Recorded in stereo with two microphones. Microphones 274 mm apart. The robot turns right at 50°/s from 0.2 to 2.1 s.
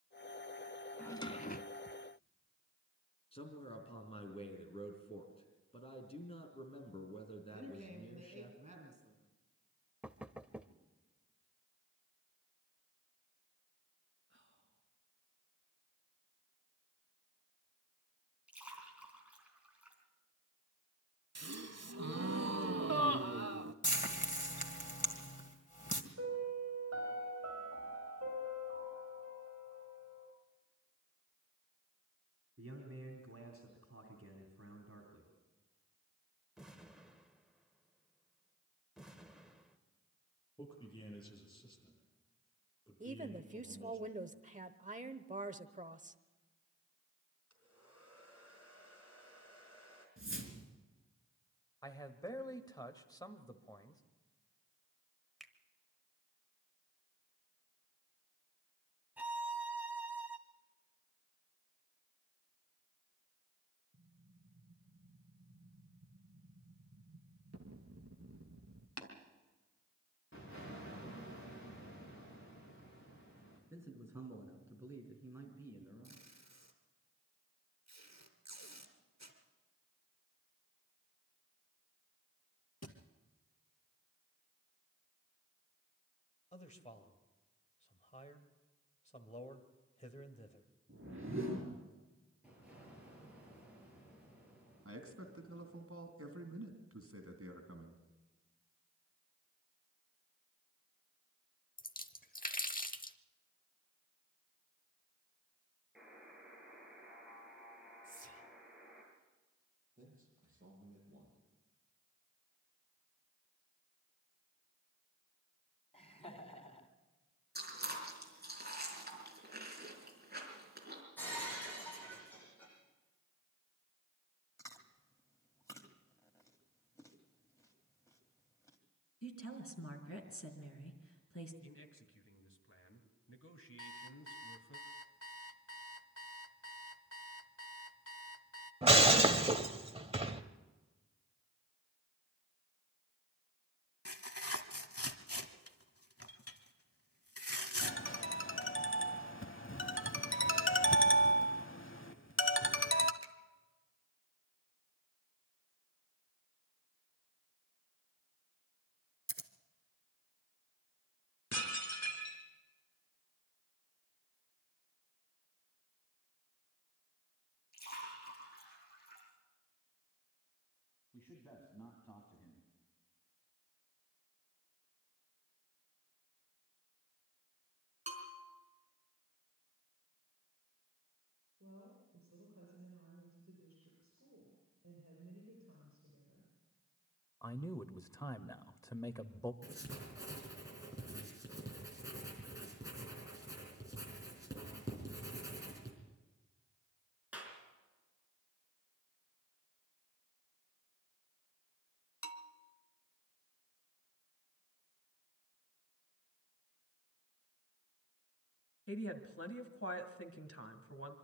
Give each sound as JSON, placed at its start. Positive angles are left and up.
{"t": 1.0, "sound": "a drawer", "azimuth_deg": 5, "distance_m": 0.7}
{"t": 3.3, "sound": "a man speaking", "side_deg": 20, "distance_m": 3.5}
{"t": 7.5, "sound": "a man speaking", "side_deg": -25, "distance_m": 3.5}
{"t": 10.0, "sound": "knocking", "side_deg": -5, "distance_m": 0.7}
{"t": 14.3, "sound": "whispering", "side_deg": -45, "distance_m": 4.5}
{"t": 18.5, "sound": "a splash", "side_deg": -5, "distance_m": 3.5}
{"t": 21.4, "sound": "a gasp", "side_deg": -70, "distance_m": 0.8}
{"t": 23.8, "sound": "frying", "side_deg": 30, "distance_m": 2.0}
{"t": 26.2, "sound": "a piano", "side_deg": -55, "distance_m": 6.5}
{"t": 32.6, "sound": "a man speaking", "side_deg": -55, "distance_m": 3.0}
{"t": 36.6, "sound": "an explosion", "side_deg": 0, "distance_m": 1.5}
{"t": 40.6, "sound": "a man speaking", "side_deg": 15, "distance_m": 7.5}
{"t": 43.0, "sound": "a woman speaking", "side_deg": -25, "distance_m": 0.9}
{"t": 47.5, "sound": "a hair dryer", "side_deg": 70, "distance_m": 4.5}
{"t": 50.2, "sound": "a whoosh", "side_deg": -50, "distance_m": 3.5}
{"t": 51.8, "sound": "a man speaking", "side_deg": 15, "distance_m": 1.6}
{"t": 55.4, "sound": "a finger snap", "side_deg": 0, "distance_m": 1.2}
{"t": 59.2, "sound": "a violin", "side_deg": -5, "distance_m": 0.9}
{"t": 63.9, "sound": "an explosion", "side_deg": -65, "distance_m": 2.0}
{"t": 69.0, "sound": "tapping", "side_deg": 65, "distance_m": 3.0}
{"t": 70.3, "sound": "an explosion", "side_deg": 45, "distance_m": 6.0}
{"t": 73.7, "sound": "a man speaking", "side_deg": -10, "distance_m": 4.5}
{"t": 76.0, "sound": "tape being pulled", "side_deg": -80, "distance_m": 2.5}
{"t": 82.8, "sound": "a thud", "side_deg": 70, "distance_m": 2.0}
{"t": 86.5, "sound": "a man speaking", "side_deg": 25, "distance_m": 1.7}
{"t": 90.9, "sound": "a whoosh", "side_deg": -50, "distance_m": 6.0}
{"t": 92.4, "sound": "an explosion", "side_deg": -5, "distance_m": 6.5}
{"t": 94.8, "sound": "a man speaking", "side_deg": -60, "distance_m": 2.5}
{"t": 101.8, "sound": "a splash", "side_deg": 30, "distance_m": 0.7}
{"t": 106.0, "sound": "a buzzer", "side_deg": 0, "distance_m": 5.5}
{"t": 108.0, "sound": "whispering", "side_deg": -65, "distance_m": 2.5}
{"t": 110.0, "sound": "a man speaking", "side_deg": -30, "distance_m": 9.0}
{"t": 115.9, "sound": "laughter", "side_deg": 20, "distance_m": 3.0}
{"t": 117.5, "sound": "chewing", "side_deg": -35, "distance_m": 4.0}
{"t": 121.2, "sound": "breaking glass", "side_deg": 5, "distance_m": 9.5}
{"t": 124.6, "sound": "chewing", "side_deg": 10, "distance_m": 2.0}
{"t": 129.2, "sound": "a woman speaking", "side_deg": 55, "distance_m": 4.0}
{"t": 131.6, "sound": "a man speaking", "side_deg": 55, "distance_m": 2.5}
{"t": 133.8, "sound": "an alarm clock", "side_deg": 55, "distance_m": 0.9}
{"t": 138.8, "sound": "breaking glass", "side_deg": -20, "distance_m": 1.0}
{"t": 144.1, "sound": "tearing paper", "side_deg": 60, "distance_m": 1.3}
{"t": 147.8, "sound": "a ringtone", "side_deg": 50, "distance_m": 0.9}
{"t": 153.2, "sound": "a finger snap", "side_deg": -15, "distance_m": 1.1}
{"t": 159.3, "sound": "scissors", "side_deg": -35, "distance_m": 1.0}
{"t": 161.5, "sound": "dishes clattering", "side_deg": 75, "distance_m": 3.0}
{"t": 167.7, "sound": "a splash", "side_deg": 35, "distance_m": 6.5}
{"t": 171.1, "sound": "a man speaking", "side_deg": 10, "distance_m": 3.0}
{"t": 178.1, "sound": "a bell", "side_deg": -25, "distance_m": 4.5}
{"t": 181.6, "sound": "a woman speaking", "side_deg": -55, "distance_m": 6.0}
{"t": 187.4, "sound": "a man speaking", "side_deg": 10, "distance_m": 0.9}
{"t": 189.6, "sound": "writing", "side_deg": -10, "distance_m": 4.0}
{"t": 197.3, "sound": "a clap", "side_deg": -5, "distance_m": 4.5}
{"t": 202.2, "sound": "a bell", "side_deg": 55, "distance_m": 1.1}
{"t": 208.9, "sound": "a woman speaking", "side_deg": 55, "distance_m": 1.8}